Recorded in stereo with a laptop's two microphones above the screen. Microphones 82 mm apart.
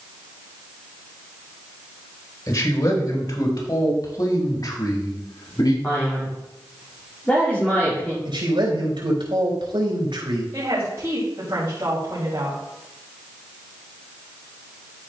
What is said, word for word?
And she led him to a tall plane tree beneath. Lion. That is my opinion. And she led him to a tall plane tree. It has teeth, the French doll pointed out.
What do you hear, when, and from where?
2.5 s a man speaking: 55° left (ahead or behind), 3.5 m
5.8 s a man speaking: 15° left (ahead or behind), 2 m
8.2 s a man speaking: 70° right (ahead or behind), 4 m
10.5 s a woman speaking: 35° right (ahead or behind), 5.5 m